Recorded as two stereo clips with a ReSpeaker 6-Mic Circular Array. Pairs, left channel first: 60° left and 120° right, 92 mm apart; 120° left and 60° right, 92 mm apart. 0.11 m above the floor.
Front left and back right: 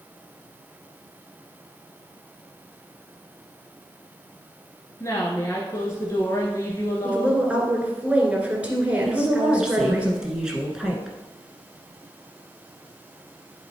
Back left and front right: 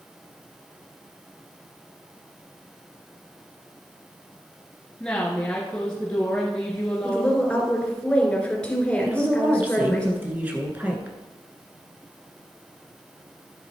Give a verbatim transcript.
Now, may I close the door and leave you alone? With a little outward fling of her two hands, Alice Gregory of the usual type.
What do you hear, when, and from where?
5.0 s a woman speaking: 45° left, 1.6 m
7.0 s a woman speaking: straight behind, 1.6 m
9.1 s a woman speaking: 50° right, 1.2 m